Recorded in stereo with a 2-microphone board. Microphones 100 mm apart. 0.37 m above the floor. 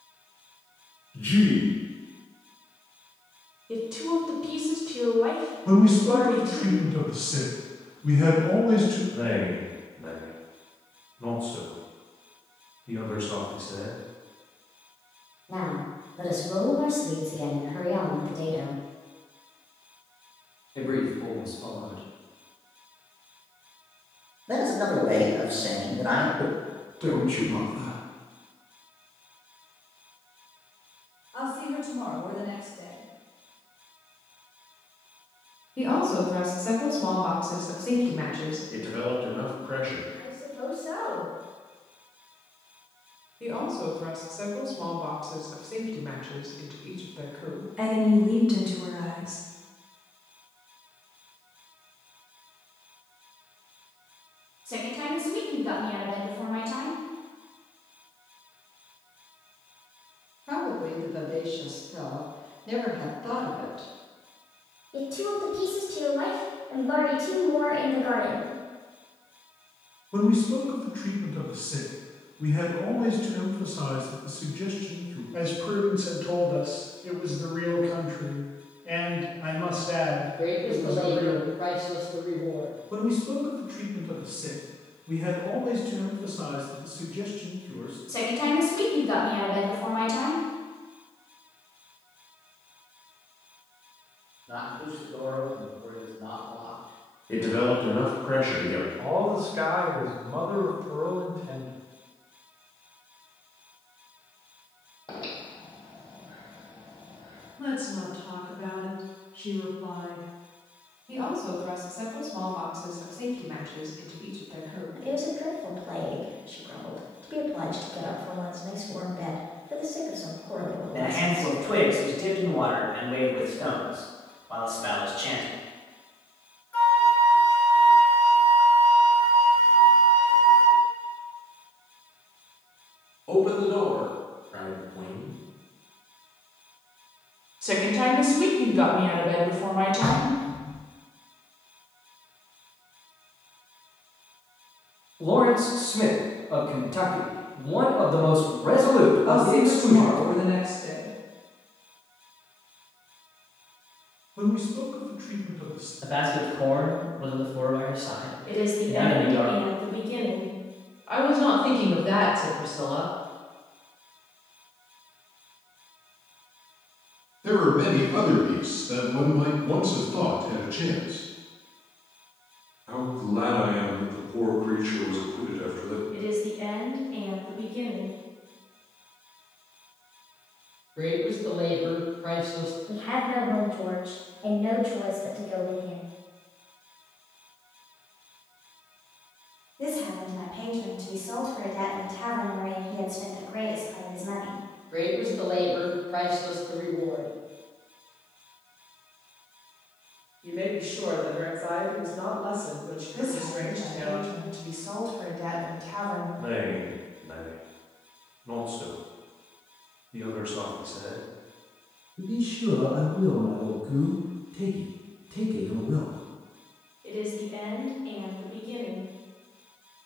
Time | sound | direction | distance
1.1 | a man speaking | 15° left (ahead or behind) | 0.9 m
3.7 | a woman speaking | 5° right (ahead or behind) | 0.8 m
5.7 | a man speaking | centre (ahead or behind) | 1.3 m
9.1 | a man speaking | 15° left (ahead or behind) | 0.9 m
15.5 | a woman speaking | 30° left (ahead or behind) | 1.7 m
20.8 | a man speaking | 45° left (ahead or behind) | 1.2 m
24.5 | a man speaking | 20° right (ahead or behind) | 0.9 m
26.4 | a man speaking | 5° left (ahead or behind) | 1.7 m
31.3 | a woman speaking | 35° left (ahead or behind) | 1.7 m
35.8 | a woman speaking | 10° left (ahead or behind) | 0.8 m
38.7 | a man speaking | 15° right (ahead or behind) | 0.8 m
40.1 | a woman speaking | 10° left (ahead or behind) | 1.2 m
43.4 | a woman speaking | centre (ahead or behind) | 0.8 m
47.8 | a woman speaking | 10° right (ahead or behind) | 0.8 m
54.6 | a woman speaking | 30° right (ahead or behind) | 1.0 m
60.5 | a woman speaking | 5° right (ahead or behind) | 0.9 m
64.9 | a woman speaking | 30° left (ahead or behind) | 1.6 m
70.1 | a man speaking | 15° left (ahead or behind) | 0.8 m
75.3 | a man speaking | 10° right (ahead or behind) | 0.9 m
80.4 | a woman speaking | 35° left (ahead or behind) | 0.9 m
82.9 | a man speaking | 15° right (ahead or behind) | 1.3 m
88.1 | a woman speaking | 35° left (ahead or behind) | 1.4 m
94.5 | a man speaking | 25° right (ahead or behind) | 1.3 m
97.3 | a man speaking | 20° left (ahead or behind) | 0.9 m
99.0 | a man speaking | 30° right (ahead or behind) | 1.1 m
105.1 | breathing | 45° left (ahead or behind) | 1.4 m
107.6 | a woman speaking | 20° left (ahead or behind) | 1.1 m
111.1 | a woman speaking | 35° right (ahead or behind) | 2.0 m
114.9 | a woman speaking | 20° right (ahead or behind) | 1.0 m
120.9 | a man speaking | 5° left (ahead or behind) | 1.9 m
126.7 | a flute | 15° left (ahead or behind) | 0.7 m
133.3 | a man speaking | 25° left (ahead or behind) | 1.8 m
137.6 | a woman speaking | 10° right (ahead or behind) | 0.8 m
140.0 | knocking | 10° right (ahead or behind) | 1.1 m
145.2 | a man speaking | 35° left (ahead or behind) | 1.0 m
149.2 | a woman speaking | 35° left (ahead or behind) | 1.1 m
154.4 | a man speaking | 20° right (ahead or behind) | 1.4 m
156.0 | a man speaking | 10° right (ahead or behind) | 1.3 m
158.5 | a woman speaking | 20° left (ahead or behind) | 1.3 m
161.1 | a woman speaking | 5° right (ahead or behind) | 1.1 m
167.4 | a man speaking | 25° right (ahead or behind) | 1.3 m
172.9 | a man speaking | 25° right (ahead or behind) | 2.0 m
176.1 | a woman speaking | 10° left (ahead or behind) | 1.3 m
181.0 | a woman speaking | centre (ahead or behind) | 1.3 m
182.9 | a woman speaking | 15° right (ahead or behind) | 1.5 m
189.8 | a woman speaking | 35° left (ahead or behind) | 1.5 m
194.9 | a woman speaking | 5° left (ahead or behind) | 1.9 m
200.4 | a woman speaking | 20° right (ahead or behind) | 1.2 m
203.1 | a woman speaking | 35° right (ahead or behind) | 1.5 m
206.4 | a man speaking | 15° right (ahead or behind) | 0.8 m
212.2 | a man speaking | 30° right (ahead or behind) | 1.6 m
217.0 | a woman speaking | 35° right (ahead or behind) | 1.2 m